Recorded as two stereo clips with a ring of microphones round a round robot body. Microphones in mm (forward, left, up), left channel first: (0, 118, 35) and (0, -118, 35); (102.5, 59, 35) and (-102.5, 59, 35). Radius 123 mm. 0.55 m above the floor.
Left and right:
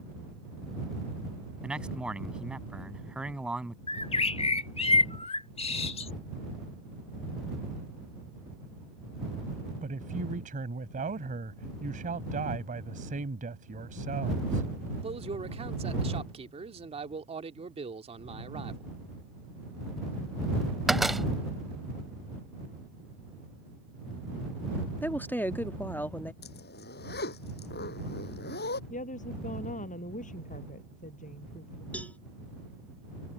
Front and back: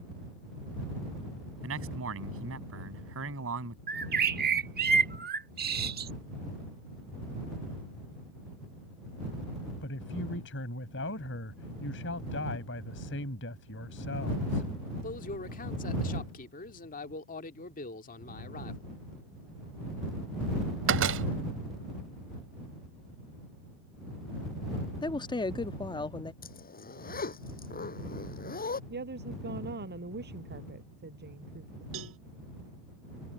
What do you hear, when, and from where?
1.6 s a man speaking: 175° right
3.9 s a bird: 150° left
9.8 s a woman speaking: 35° right
15.0 s a man speaking: 35° right
20.9 s a door slam: straight behind
25.0 s a woman speaking: 20° left
26.4 s a zipper: 40° left
28.9 s a woman speaking: 150° left
31.9 s a cowbell: 175° left